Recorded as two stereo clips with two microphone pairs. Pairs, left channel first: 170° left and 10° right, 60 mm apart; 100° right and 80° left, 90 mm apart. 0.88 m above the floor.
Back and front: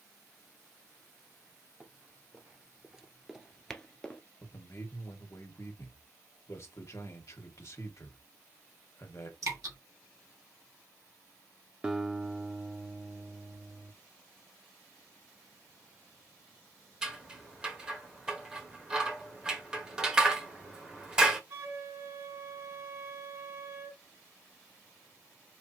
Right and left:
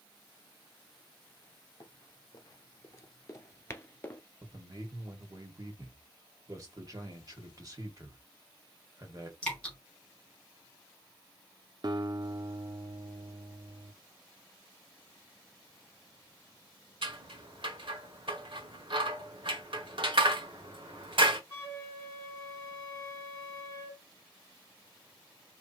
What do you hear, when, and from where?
1.8 s running footsteps: 65° right, 1.5 m; by 4.2 s 140° right, 0.9 m
4.4 s a man speaking: 130° left, 1.4 m
9.4 s dripping: 25° right, 2.5 m
11.8 s a guitar: 60° left, 0.5 m
17.0 s scissors: 65° left, 1.1 m
21.5 s a flute: 45° right, 1.8 m